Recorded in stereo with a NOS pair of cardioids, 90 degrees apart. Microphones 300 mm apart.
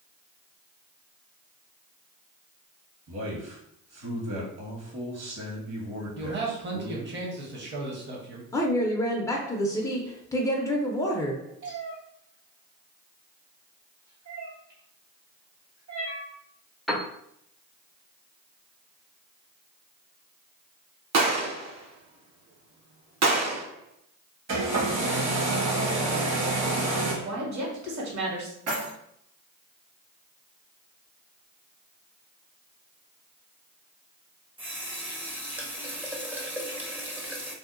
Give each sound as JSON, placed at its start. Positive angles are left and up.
{"t": 3.1, "sound": "a man speaking", "azimuth_deg": -55, "distance_m": 1.4}
{"t": 6.2, "sound": "a man speaking", "azimuth_deg": -35, "distance_m": 0.9}
{"t": 8.5, "sound": "a woman speaking", "azimuth_deg": 10, "distance_m": 0.5}
{"t": 11.6, "sound": "a cat meowing", "azimuth_deg": -70, "distance_m": 1.6}
{"t": 16.9, "sound": "a piano", "azimuth_deg": 0, "distance_m": 0.5}
{"t": 21.1, "sound": "a gunshot", "azimuth_deg": -55, "distance_m": 0.9}
{"t": 24.5, "sound": "a hair dryer", "azimuth_deg": -45, "distance_m": 1.1}
{"t": 27.2, "sound": "a woman speaking", "azimuth_deg": -60, "distance_m": 1.4}
{"t": 28.7, "sound": "keys jangling", "azimuth_deg": -55, "distance_m": 1.4}
{"t": 34.6, "sound": "a running tap", "azimuth_deg": -5, "distance_m": 0.6}